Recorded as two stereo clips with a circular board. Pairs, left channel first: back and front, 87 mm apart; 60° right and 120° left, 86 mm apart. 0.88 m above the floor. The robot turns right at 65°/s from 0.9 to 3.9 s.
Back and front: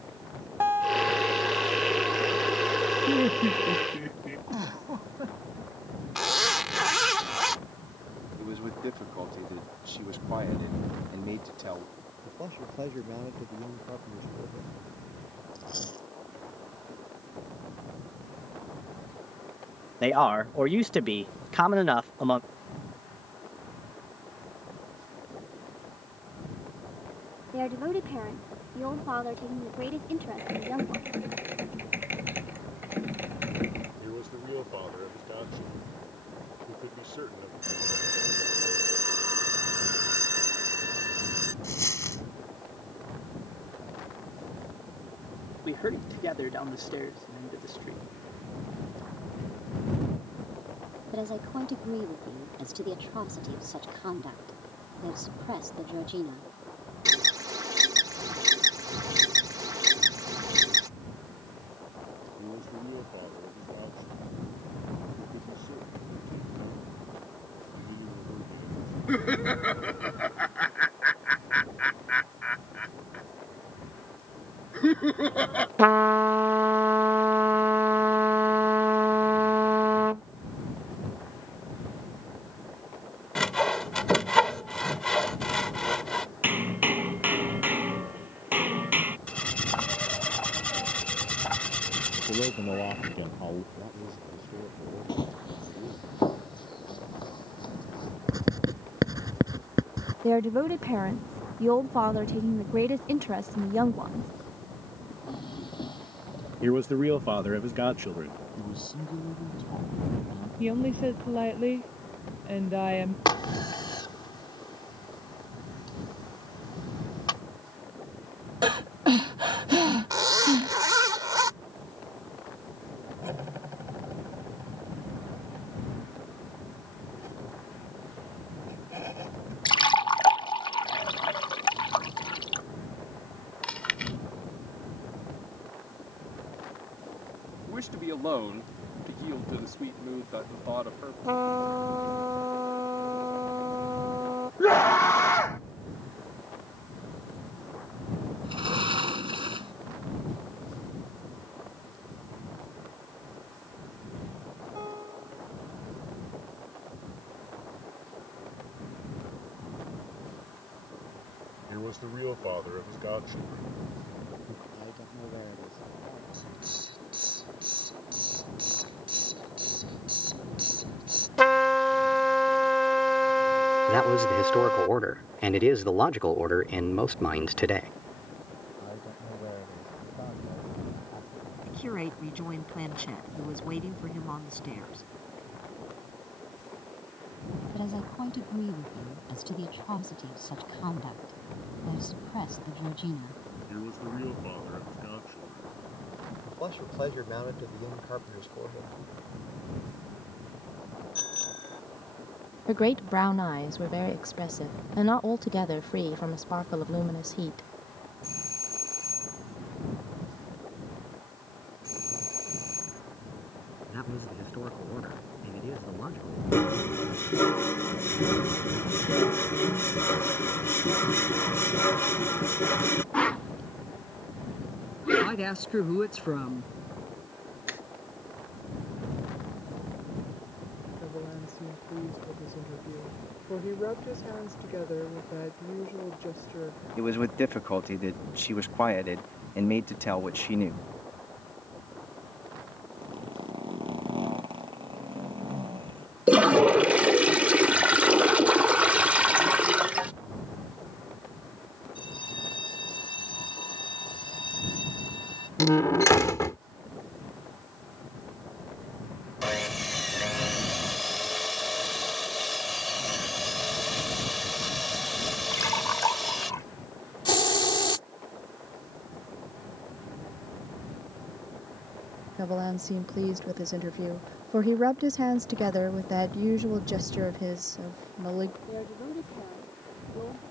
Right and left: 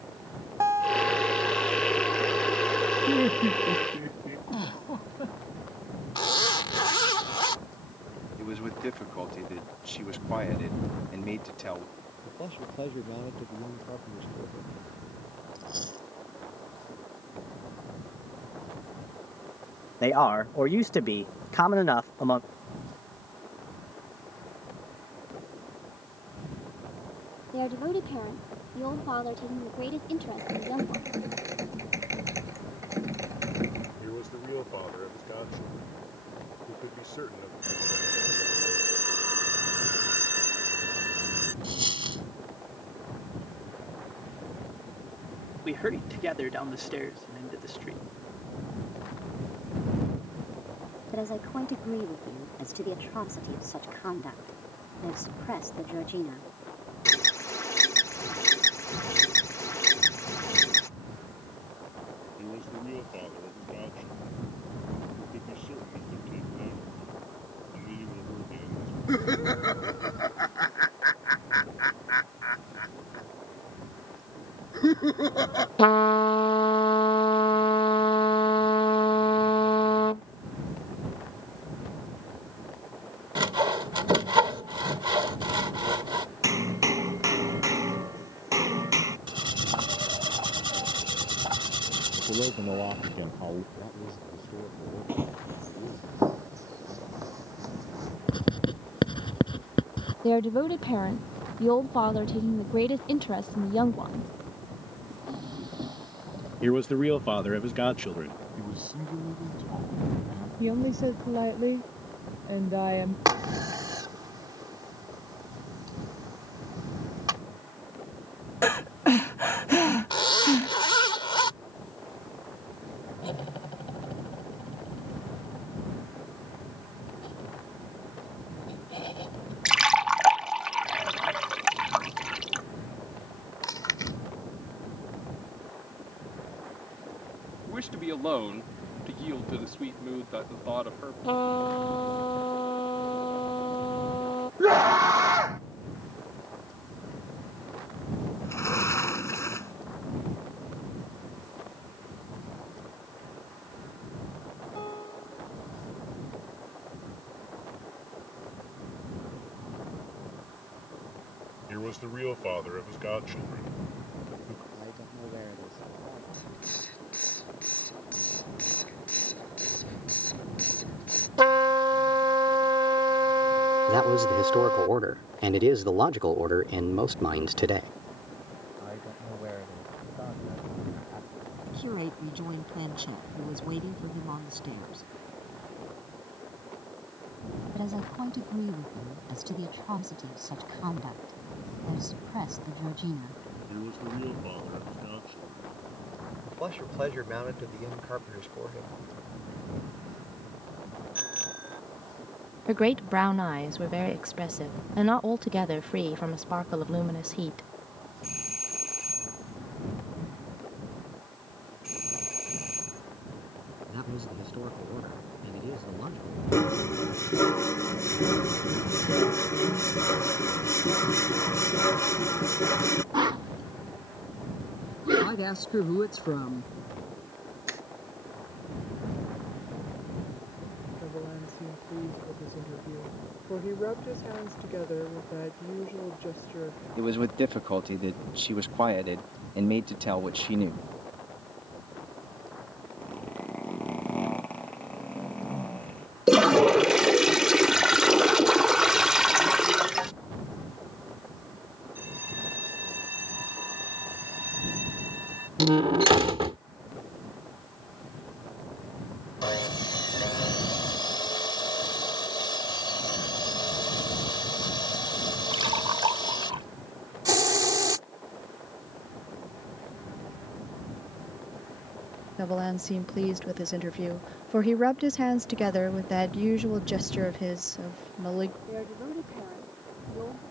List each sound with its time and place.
0.6 s a guitar: 65° left; by 1.7 s 115° left
3.1 s laughter: 40° left; by 4.4 s 90° left
4.5 s a giggle: 40° right
6.2 s a zipper: 85° right
8.4 s a man speaking: 25° left
12.2 s a man speaking: 50° right
15.6 s chewing: 150° left
20.0 s a man speaking: 80° right
27.5 s a woman speaking: 65° right
30.4 s typing on a keyboard: 65° left
34.0 s a man speaking: 20° right
37.6 s a bell: 55° left
41.6 s a dropped coin: 125° left
45.6 s a man speaking: 150° right
51.1 s a woman speaking: straight ahead
57.0 s an alarm: 20° right
62.4 s a man speaking: 40° left
69.1 s laughter: 105° right
75.8 s a trumpet: 65° right
83.3 s sawing: 95° left
86.4 s hammering: 70° left
89.3 s cutlery clinking: 105° left
92.2 s a man speaking: 155° left
93.7 s a man speaking: 30° right
95.1 s running footsteps: straight behind; by 98.2 s 165° left
98.3 s writing: 45° right
100.2 s a woman speaking: 50° right
105.1 s a drawer: 155° left
106.6 s a man speaking: 10° left
108.6 s a man speaking: 165° right
110.6 s a woman speaking: 75° left
113.2 s a crack: 160° left
118.6 s breathing: 5° right
120.1 s a zipper: 40° right
123.2 s cutlery clinking: 55° right
129.7 s a splash: 160° right
133.6 s chewing: 105° right
137.7 s a man speaking: 45° left
141.2 s a trumpet: 50° right
144.6 s a scream: 145° left
148.4 s a sliding door: 5° right
154.8 s a piano: 35° right
161.7 s a man speaking: 35° left
164.7 s a man speaking: 160° left
166.3 s a hiss: 10° left
171.4 s a trumpet: 90° left
173.9 s a man speaking: 105° left
178.8 s a man speaking: 170° right
181.7 s a woman speaking: 105° left
187.7 s a woman speaking: 160° left
193.7 s a man speaking: 125° left
196.4 s a man speaking: 165° right
201.2 s a bicycle bell: 165° right
202.7 s a woman speaking: 165° right
208.2 s a doorbell: 35° left
213.9 s a man speaking: 115° left
216.5 s dishes clattering: 120° right
223.1 s a whoosh: 110° left
225.2 s a woman speaking: 100° right
227.7 s a finger snap: 65° left
231.0 s a woman speaking: 120° right
237.0 s a man speaking: 120° left
243.0 s a zipper: 15° left
246.3 s a toilet flushing: 50° left
251.9 s a bell: 175° right
255.6 s a door slam: 130° left
259.4 s sawing: 90° right
265.5 s a splash: 130° left
267.2 s a hiss: 160° left
272.4 s a woman speaking: 35° left
278.7 s a woman speaking: straight behind